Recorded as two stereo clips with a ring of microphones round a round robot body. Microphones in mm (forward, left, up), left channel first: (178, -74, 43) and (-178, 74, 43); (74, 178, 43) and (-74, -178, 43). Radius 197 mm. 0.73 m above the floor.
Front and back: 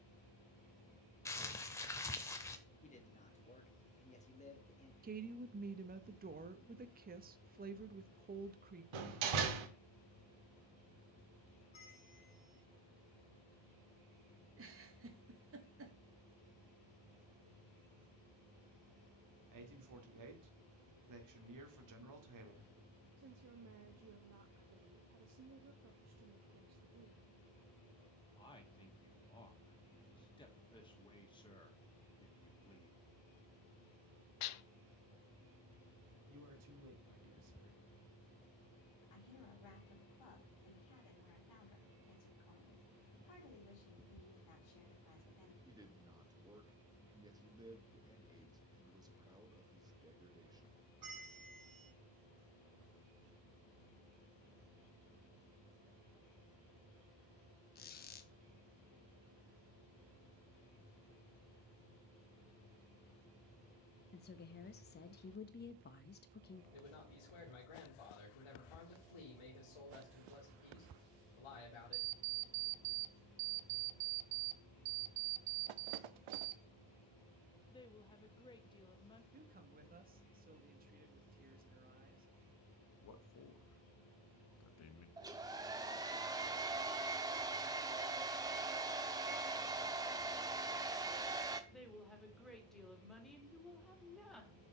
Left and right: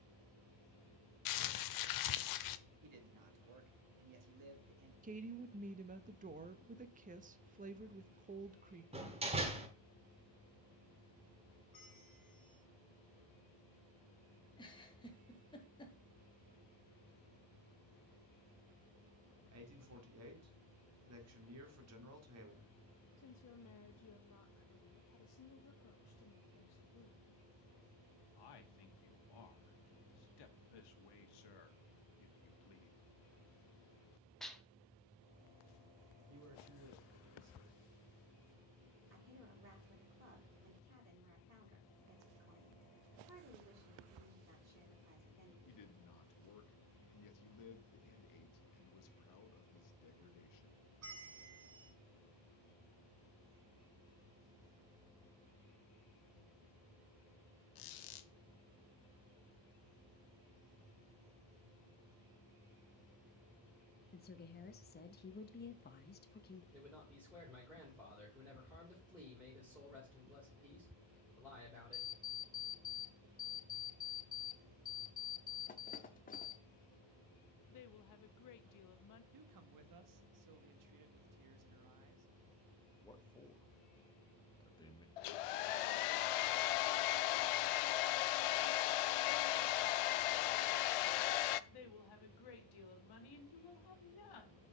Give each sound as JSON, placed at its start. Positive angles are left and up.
{"t": 1.2, "sound": "crumpling", "azimuth_deg": 60, "distance_m": 0.5}
{"t": 2.8, "sound": "a man speaking", "azimuth_deg": -90, "distance_m": 1.7}
{"t": 5.0, "sound": "a woman speaking", "azimuth_deg": -160, "distance_m": 0.6}
{"t": 8.9, "sound": "a door slam", "azimuth_deg": 170, "distance_m": 1.4}
{"t": 11.7, "sound": "a bell", "azimuth_deg": 50, "distance_m": 1.7}
{"t": 14.6, "sound": "a giggle", "azimuth_deg": 135, "distance_m": 1.3}
{"t": 19.5, "sound": "a man speaking", "azimuth_deg": -160, "distance_m": 2.0}
{"t": 23.2, "sound": "a woman speaking", "azimuth_deg": 110, "distance_m": 0.9}
{"t": 28.4, "sound": "a man speaking", "azimuth_deg": 55, "distance_m": 1.3}
{"t": 34.4, "sound": "dishes clattering", "azimuth_deg": -20, "distance_m": 0.6}
{"t": 36.3, "sound": "a man speaking", "azimuth_deg": -165, "distance_m": 2.0}
{"t": 39.1, "sound": "a woman speaking", "azimuth_deg": -45, "distance_m": 3.0}
{"t": 45.6, "sound": "a man speaking", "azimuth_deg": 80, "distance_m": 0.9}
{"t": 51.0, "sound": "a bell", "azimuth_deg": -160, "distance_m": 4.0}
{"t": 57.8, "sound": "a squeak", "azimuth_deg": 40, "distance_m": 0.9}
{"t": 64.1, "sound": "a woman speaking", "azimuth_deg": 20, "distance_m": 0.8}
{"t": 66.7, "sound": "a man speaking", "azimuth_deg": -25, "distance_m": 2.5}
{"t": 71.9, "sound": "an alarm clock", "azimuth_deg": 140, "distance_m": 0.6}
{"t": 77.7, "sound": "a woman speaking", "azimuth_deg": 50, "distance_m": 0.6}
{"t": 79.3, "sound": "a man speaking", "azimuth_deg": -140, "distance_m": 1.1}
{"t": 83.0, "sound": "a man speaking", "azimuth_deg": -5, "distance_m": 0.9}
{"t": 85.2, "sound": "a hair dryer", "azimuth_deg": 75, "distance_m": 0.5}
{"t": 91.7, "sound": "a woman speaking", "azimuth_deg": 65, "distance_m": 1.8}